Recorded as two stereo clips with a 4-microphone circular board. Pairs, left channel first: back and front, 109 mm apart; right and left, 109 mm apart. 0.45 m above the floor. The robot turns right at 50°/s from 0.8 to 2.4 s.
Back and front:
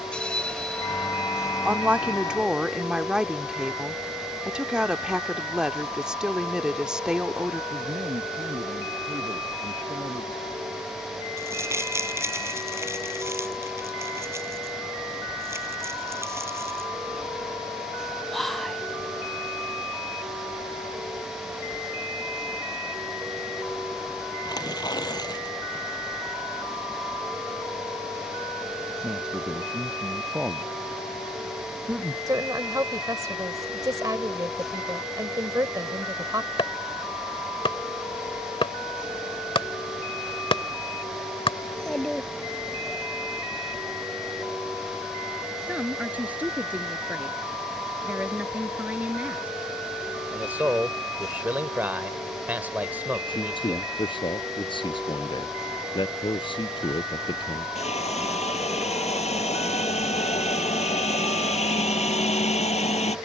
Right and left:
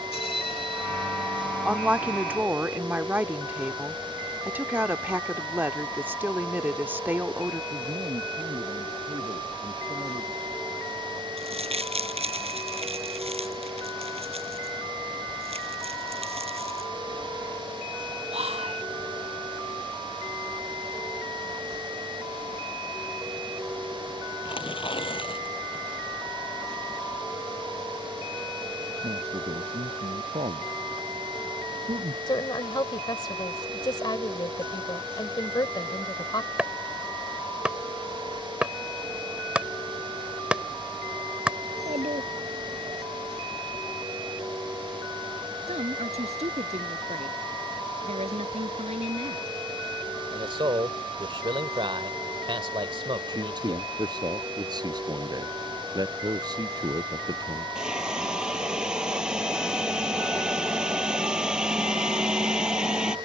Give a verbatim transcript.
Unlocking a drawer in my writing table, I took out a packet of letters that still emitted a stale odor. His name pounded on the table and shouted, "Why?" Masturbation seemed fun. Certain, Certain unhealthy festivals disaggregate the people and convert them into the populace. Some are too stupid to be afraid. There is nothing fine in that. And the soul, with shrilling cry, passed like smoke through the sky. Herself would cease one day. Let her see to it that the tongue...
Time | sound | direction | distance
0.1 | a bell | 100° right | ?
1.6 | a woman speaking | 30° left | ?
7.7 | a man speaking | 50° left | ?
11.4 | crumpling | 65° left | ?
18.3 | whispering | 90° left | ?
24.4 | tearing paper | 130° right | ?
29.0 | a man speaking | 80° left | ?
32.3 | a woman speaking | 55° right | ?
36.6 | chopping | 170° left | ?
41.6 | a child speaking | 95° left | ?
45.7 | a woman speaking | 75° left | ?
50.3 | a man speaking | 70° left | ?
53.3 | a man speaking | 140° left | ?
57.8 | a hiss | 175° left | ?